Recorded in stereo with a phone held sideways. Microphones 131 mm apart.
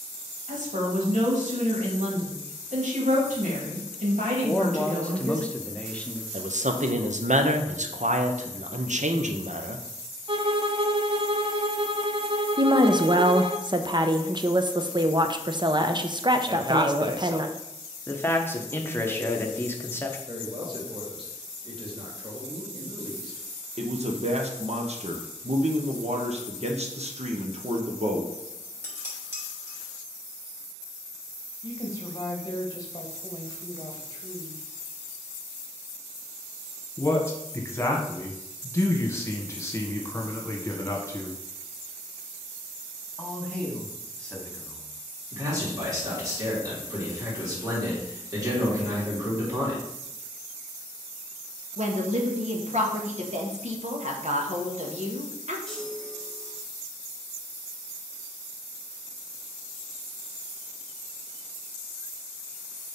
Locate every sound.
0.5 s a woman speaking: 70° right (ahead or behind), 2.5 m
4.4 s a man speaking: 10° left (ahead or behind), 0.8 m
6.3 s a man speaking: 65° right (ahead or behind), 0.8 m
10.3 s a violin: 45° right (ahead or behind), 0.5 m
12.6 s a woman speaking: 35° right (ahead or behind), 0.6 m
16.5 s a man speaking: 35° right (ahead or behind), 0.8 m
18.1 s a man speaking: 15° left (ahead or behind), 1.1 m
20.3 s a man speaking: 40° right (ahead or behind), 2.5 m
23.8 s a man speaking: 55° right (ahead or behind), 1.0 m
28.8 s dishes clattering: 20° right (ahead or behind), 3.5 m
31.6 s a woman speaking: 25° left (ahead or behind), 1.7 m
37.0 s a man speaking: 20° left (ahead or behind), 1.5 m
43.2 s a man speaking: 10° left (ahead or behind), 2.0 m
45.3 s a man speaking: 30° right (ahead or behind), 3.5 m
51.8 s a woman speaking: 60° right (ahead or behind), 1.6 m
55.7 s a chime: centre (ahead or behind), 3.5 m